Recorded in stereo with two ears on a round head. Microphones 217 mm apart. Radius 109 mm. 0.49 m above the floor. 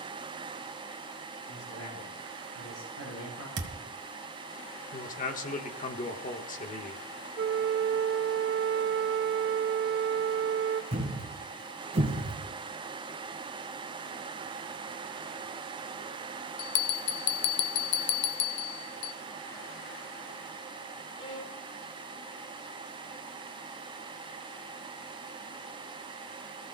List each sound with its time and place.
1.5 s a man speaking: 65° left (ahead or behind), 9.5 m
3.6 s a thud: 50° right (ahead or behind), 1.6 m
4.9 s a man speaking: 35° left (ahead or behind), 1.2 m
7.4 s a flute: 45° right (ahead or behind), 0.7 m
10.9 s a thud: 30° right (ahead or behind), 1.9 m
16.6 s a bell: 75° left (ahead or behind), 0.6 m
21.2 s a violin: 20° left (ahead or behind), 1.5 m